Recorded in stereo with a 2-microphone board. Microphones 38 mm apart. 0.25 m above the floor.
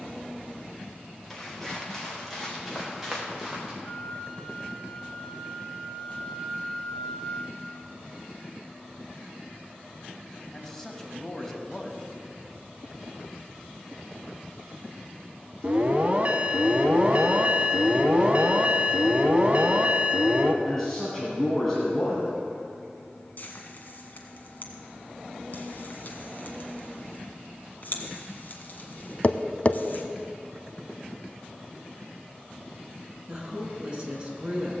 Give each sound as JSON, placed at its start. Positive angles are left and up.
{"t": 1.3, "sound": "footsteps", "side_deg": 5, "distance_m": 4.5}
{"t": 3.8, "sound": "a flute", "side_deg": 20, "distance_m": 4.0}
{"t": 10.5, "sound": "a man speaking", "side_deg": 10, "distance_m": 1.9}
{"t": 15.6, "sound": "an alarm", "side_deg": -35, "distance_m": 1.1}
{"t": 20.6, "sound": "a man speaking", "side_deg": 10, "distance_m": 2.5}
{"t": 23.4, "sound": "frying", "side_deg": 50, "distance_m": 1.6}
{"t": 29.2, "sound": "tapping", "side_deg": 40, "distance_m": 0.5}
{"t": 33.3, "sound": "a woman speaking", "side_deg": -20, "distance_m": 3.5}